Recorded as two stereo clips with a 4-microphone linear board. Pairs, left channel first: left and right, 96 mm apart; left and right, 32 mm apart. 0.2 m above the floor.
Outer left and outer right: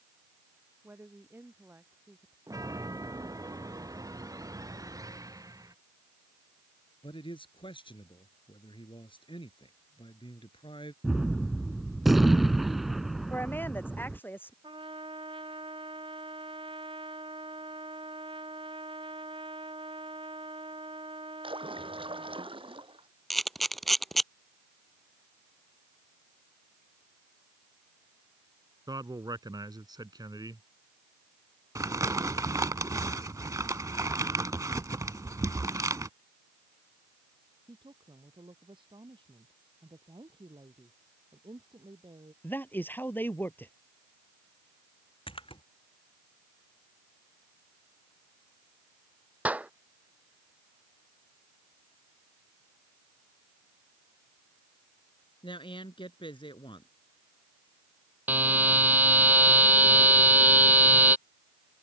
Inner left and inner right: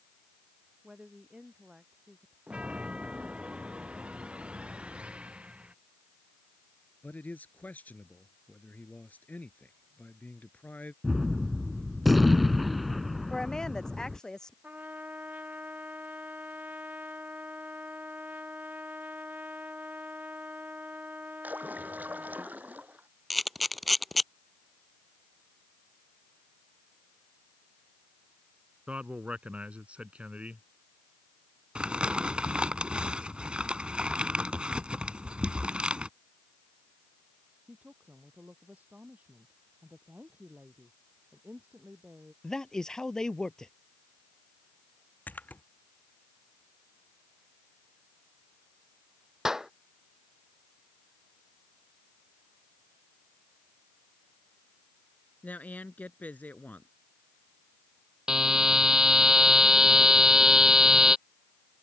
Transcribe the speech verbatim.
whether the intellect is... But it is questionable whether he lost anything by being deprived... For a man that's actually a... God will recognize it, said Kennedy. He took them with a look of astonishment and a thank you, lady, and instantly buried... That is how they worked it. Now, Anne, get busy at once.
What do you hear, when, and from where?
0.8 s a woman speaking: 25° right (ahead or behind)
2.5 s a chime: 40° right (ahead or behind)
7.0 s a man speaking: 60° left (ahead or behind)
11.0 s a gunshot: centre (ahead or behind)
13.3 s a woman speaking: 20° left (ahead or behind)
14.6 s a trumpet: 65° right (ahead or behind)
21.4 s a splash: 65° right (ahead or behind)
23.3 s a camera shutter: centre (ahead or behind)
28.9 s a man speaking: 45° right (ahead or behind)
31.8 s crumpling: 35° right (ahead or behind)
37.7 s a woman speaking: 55° right (ahead or behind)
42.4 s a man speaking: 20° left (ahead or behind)
45.3 s a splash: 65° left (ahead or behind)
49.5 s a clap: 15° right (ahead or behind)
55.4 s a woman speaking: 60° left (ahead or behind)
58.3 s a buzzer: 20° right (ahead or behind)